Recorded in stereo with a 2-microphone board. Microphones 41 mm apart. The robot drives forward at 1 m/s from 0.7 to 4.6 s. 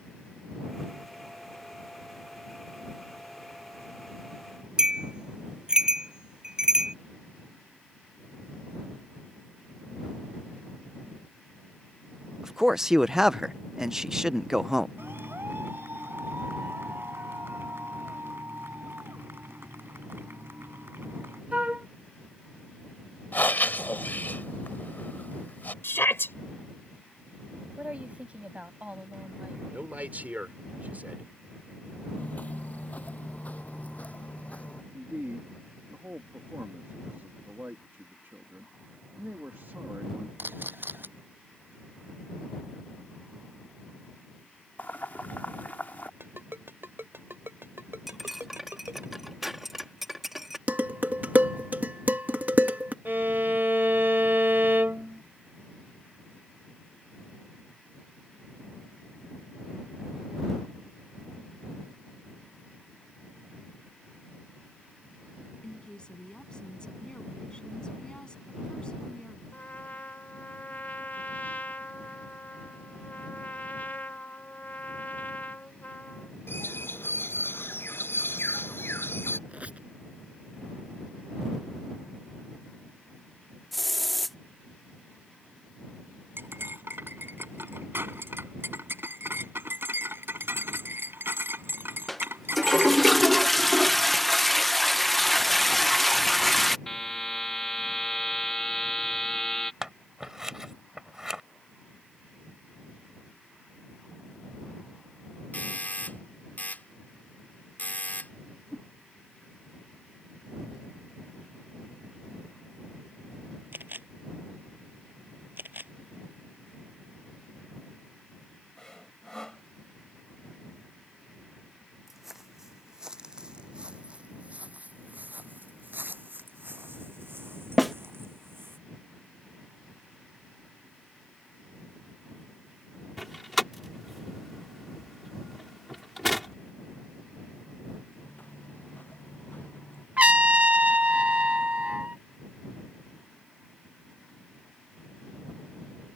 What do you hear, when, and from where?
4.8 s a bell: 20° right (ahead or behind)
12.4 s a man speaking: 15° right (ahead or behind)
15.0 s a clap: 80° right
21.5 s a flute: 35° right (ahead or behind)
23.3 s breathing: 60° left (ahead or behind)
25.8 s a shout: 85° left
27.8 s a woman speaking: 35° right (ahead or behind)
29.7 s a man speaking: 45° right (ahead or behind)
32.2 s footsteps: 45° left (ahead or behind); by 34.8 s 40° left (ahead or behind)
34.9 s a man speaking: 75° right (ahead or behind)
40.4 s a camera shutter: 65° right (ahead or behind)
44.8 s boiling: 50° left (ahead or behind)
46.2 s a ringtone: 80° right
48.1 s cutlery clinking: 5° right (ahead or behind)
50.7 s dishes clattering: 45° right (ahead or behind)
53.0 s a violin: 60° right (ahead or behind)
65.6 s a woman speaking: 25° left (ahead or behind)
69.5 s a trumpet: 50° left (ahead or behind)
76.5 s a bird: 85° left
79.5 s a squeak: 35° right (ahead or behind)
83.7 s a hiss: centre (ahead or behind)
86.4 s cutlery clinking: 80° right
92.1 s a toilet flushing: 5° left (ahead or behind)
96.9 s a buzzer: 15° left (ahead or behind)
99.8 s scissors: 15° right (ahead or behind)
105.5 s a doorbell: 50° left (ahead or behind)
108.7 s a whoosh: 10° left (ahead or behind)
113.7 s a camera shutter: 60° right (ahead or behind)
118.8 s sawing: 15° left (ahead or behind)
122.1 s footsteps: 5° right (ahead or behind); by 128.8 s 80° right
127.8 s a snare drum: centre (ahead or behind)
133.2 s a door slam: centre (ahead or behind)
138.2 s footsteps: 55° left (ahead or behind)
140.2 s a trumpet: 40° right (ahead or behind)